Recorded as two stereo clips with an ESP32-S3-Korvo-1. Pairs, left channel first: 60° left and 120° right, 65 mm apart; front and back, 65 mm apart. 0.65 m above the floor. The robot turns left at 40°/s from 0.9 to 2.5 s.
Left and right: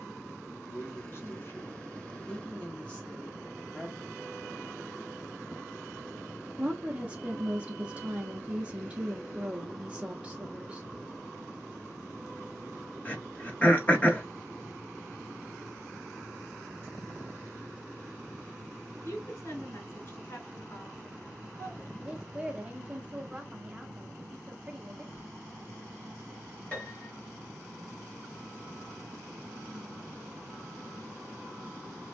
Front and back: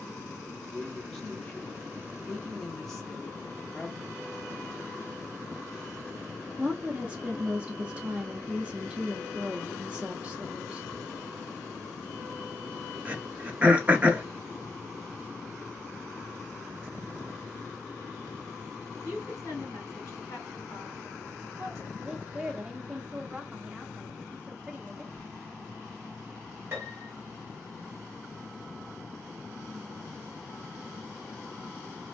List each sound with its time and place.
0.6 s a man speaking: 90° left, 1.2 m; by 2.2 s 40° left, 1.2 m
2.3 s a woman speaking: 85° left, 1.0 m; by 4.1 s 75° left, 1.0 m
6.6 s a woman speaking: 150° right, 0.7 m
13.1 s throat clearing: 120° left, 0.6 m
18.9 s a woman speaking: 25° left, 2 m
22.0 s a woman speaking: 160° right, 0.7 m
25.1 s a squeak: 80° left, 1.5 m
26.7 s a piano: 130° left, 1.5 m